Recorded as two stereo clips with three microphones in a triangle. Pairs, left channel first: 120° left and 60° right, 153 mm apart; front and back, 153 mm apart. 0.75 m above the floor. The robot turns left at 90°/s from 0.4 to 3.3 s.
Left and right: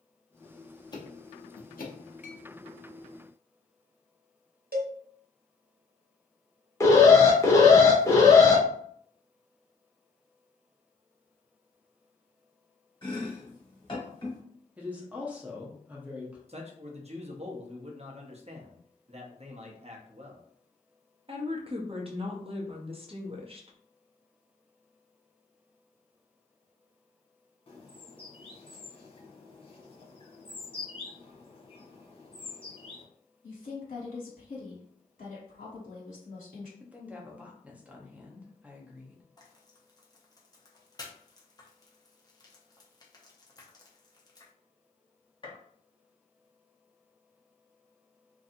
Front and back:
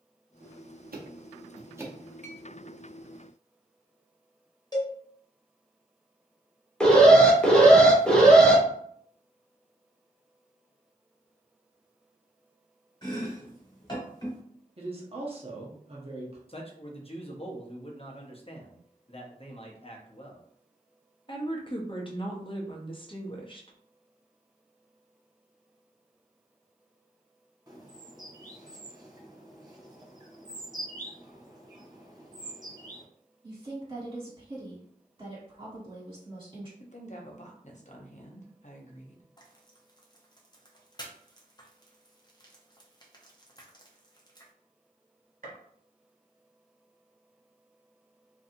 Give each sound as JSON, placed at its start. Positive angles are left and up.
{"t": 0.9, "sound": "ticking", "azimuth_deg": -175, "distance_m": 0.6}
{"t": 2.2, "sound": "a clink", "azimuth_deg": 145, "distance_m": 0.5}
{"t": 4.7, "sound": "a cowbell", "azimuth_deg": -60, "distance_m": 0.6}
{"t": 6.8, "sound": "an alarm", "azimuth_deg": 80, "distance_m": 0.8}
{"t": 13.0, "sound": "chopping", "azimuth_deg": 60, "distance_m": 1.5}
{"t": 14.8, "sound": "a woman speaking", "azimuth_deg": -140, "distance_m": 0.8}
{"t": 16.5, "sound": "a man speaking", "azimuth_deg": -35, "distance_m": 0.6}
{"t": 21.3, "sound": "a woman speaking", "azimuth_deg": -35, "distance_m": 0.6}
{"t": 27.7, "sound": "a bird", "azimuth_deg": 135, "distance_m": 0.7}
{"t": 33.4, "sound": "a woman speaking", "azimuth_deg": 130, "distance_m": 2.0}
{"t": 36.8, "sound": "a woman speaking", "azimuth_deg": 15, "distance_m": 0.6}
{"t": 39.4, "sound": "frying", "azimuth_deg": 60, "distance_m": 0.7}
{"t": 45.4, "sound": "a gunshot", "azimuth_deg": 175, "distance_m": 0.9}